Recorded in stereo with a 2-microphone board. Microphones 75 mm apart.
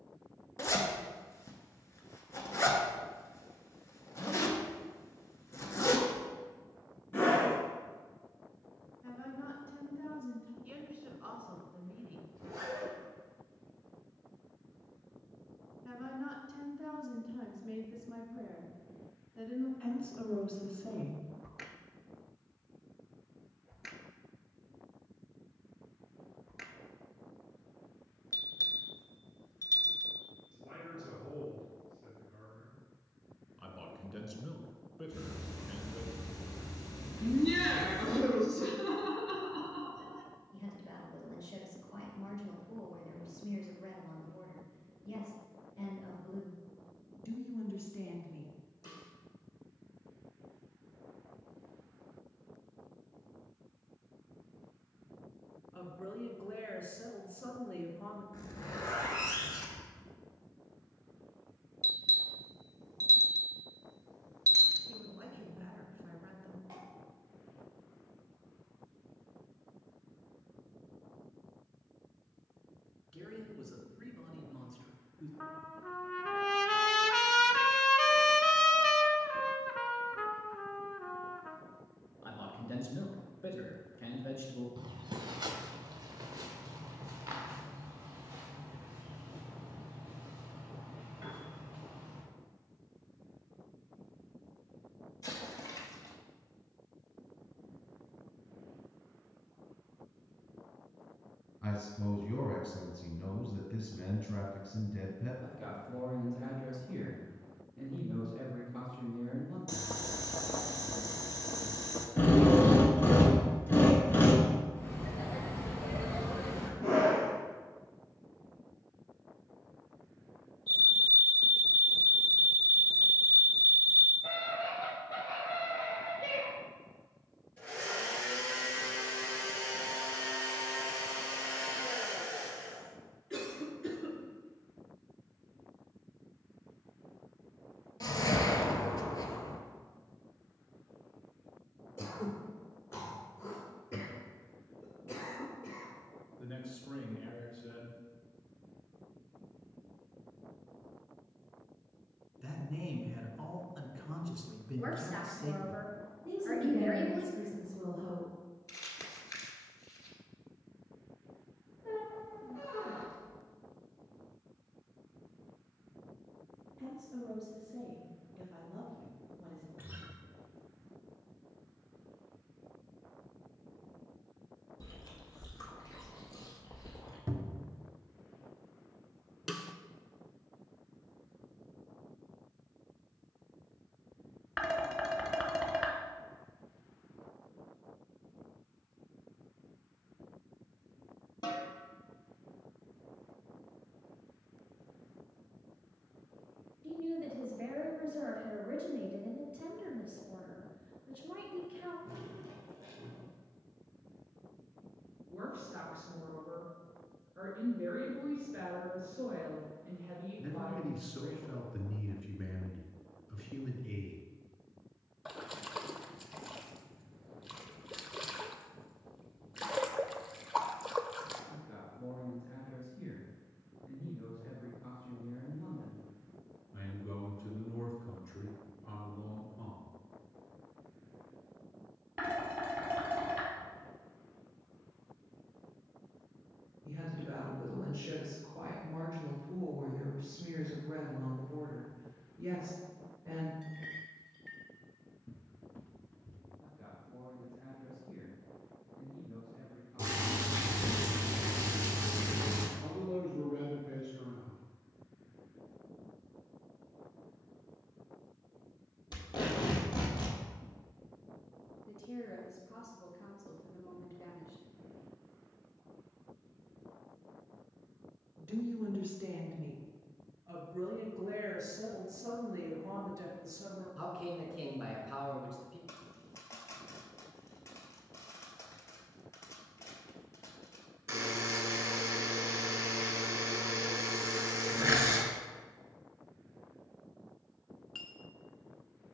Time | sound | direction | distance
0.6 | a zipper | 40° left (ahead or behind) | 1.1 m
7.1 | a scream | 30° left (ahead or behind) | 1.4 m
9.0 | a woman speaking | 30° left (ahead or behind) | 2.0 m
10.6 | a woman speaking | 20° right (ahead or behind) | 1.1 m
12.3 | a zipper | 45° right (ahead or behind) | 3 m
15.8 | a woman speaking | 10° right (ahead or behind) | 1.4 m
19.8 | a woman speaking | 15° left (ahead or behind) | 1.2 m
21.4 | a crack | 5° right (ahead or behind) | 0.7 m
28.3 | a bell | 45° left (ahead or behind) | 0.8 m
30.5 | a man speaking | 15° right (ahead or behind) | 2 m
33.6 | a man speaking | centre (ahead or behind) | 1.1 m
35.1 | ticking | 50° left (ahead or behind) | 1.7 m
37.2 | laughter | 5° left (ahead or behind) | 1.6 m
40.5 | a woman speaking | 50° left (ahead or behind) | 2.5 m
47.1 | a woman speaking | 35° left (ahead or behind) | 1.3 m
48.8 | a snare drum | 60° left (ahead or behind) | 3 m
55.7 | a woman speaking | 20° left (ahead or behind) | 1.4 m
58.3 | a zipper | 45° left (ahead or behind) | 1.3 m
61.8 | a bell | 50° right (ahead or behind) | 0.5 m
64.9 | a woman speaking | 30° right (ahead or behind) | 1.1 m
66.7 | dripping | 45° right (ahead or behind) | 2.5 m
73.1 | a man speaking | 5° left (ahead or behind) | 1.7 m
75.4 | a trumpet | 5° left (ahead or behind) | 0.6 m
82.2 | a man speaking | 35° left (ahead or behind) | 1.3 m
84.8 | footsteps | 80° right | 1.2 m
91.2 | a piano | 45° right (ahead or behind) | 1.6 m
95.2 | an explosion | 50° left (ahead or behind) | 1.1 m
101.6 | a man speaking | 25° left (ahead or behind) | 2 m
105.4 | a man speaking | 5° right (ahead or behind) | 3 m
109.7 | boiling | 60° left (ahead or behind) | 0.9 m
112.2 | a drill | 30° left (ahead or behind) | 0.9 m
114.8 | laughter | 30° left (ahead or behind) | 2 m
116.8 | a scream | 30° left (ahead or behind) | 2.5 m
120.7 | a fire alarm | 10° left (ahead or behind) | 2.5 m
124.2 | a scream | 50° left (ahead or behind) | 1.8 m
127.6 | a blender | 20° left (ahead or behind) | 3 m
133.3 | a cough | 5° left (ahead or behind) | 2 m
138.0 | a whoosh | 55° left (ahead or behind) | 0.7 m
142.0 | throat clearing | 35° left (ahead or behind) | 1.9 m
146.4 | a man speaking | 10° left (ahead or behind) | 2 m
152.4 | a man speaking | 10° right (ahead or behind) | 1.3 m
154.8 | a woman speaking | 10° left (ahead or behind) | 2.0 m
156.2 | a woman speaking | 25° right (ahead or behind) | 2.5 m
158.7 | crumpling | 50° left (ahead or behind) | 1.4 m
161.8 | a squeak | 35° left (ahead or behind) | 1.8 m
166.8 | a woman speaking | 5° right (ahead or behind) | 2.0 m
169.8 | a guitar | 25° right (ahead or behind) | 0.8 m
174.8 | chewing | 60° left (ahead or behind) | 1.3 m
177.3 | a cupboard door | 45° right (ahead or behind) | 0.6 m
179.5 | a snare drum | centre (ahead or behind) | 0.6 m
184.6 | dishes clattering | centre (ahead or behind) | 1.0 m
191.4 | a snare drum | 70° left (ahead or behind) | 1.9 m
196.8 | a woman speaking | 20° right (ahead or behind) | 2 m
202.1 | dripping | 50° right (ahead or behind) | 3 m
205.3 | a woman speaking | 30° right (ahead or behind) | 1.8 m
210.4 | a man speaking | 5° left (ahead or behind) | 1.7 m
215.2 | a splash | centre (ahead or behind) | 0.6 m
221.5 | a man speaking | 20° left (ahead or behind) | 1.6 m
226.7 | a man speaking | 40° left (ahead or behind) | 1.9 m
232.2 | dishes clattering | 30° right (ahead or behind) | 2 m
236.8 | a woman speaking | 30° right (ahead or behind) | 1.9 m
243.6 | a clink | 5° right (ahead or behind) | 1.3 m
245.3 | a cupboard door | 25° left (ahead or behind) | 0.9 m
246.6 | a man speaking | 10° left (ahead or behind) | 2 m
250.0 | boiling | 40° right (ahead or behind) | 1.5 m
252.8 | a man speaking | 10° right (ahead or behind) | 1.7 m
259.1 | tape being pulled | 70° left (ahead or behind) | 1.6 m
261.9 | a woman speaking | 40° left (ahead or behind) | 2 m
268.4 | a woman speaking | 25° right (ahead or behind) | 1.5 m
270.5 | a woman speaking | 40° right (ahead or behind) | 2 m
274.0 | a man speaking | 10° right (ahead or behind) | 1.6 m
275.9 | a dropped coin | 40° left (ahead or behind) | 0.9 m
281.1 | a buzzer | 35° right (ahead or behind) | 1.3 m
287.9 | a clink | 5° left (ahead or behind) | 0.8 m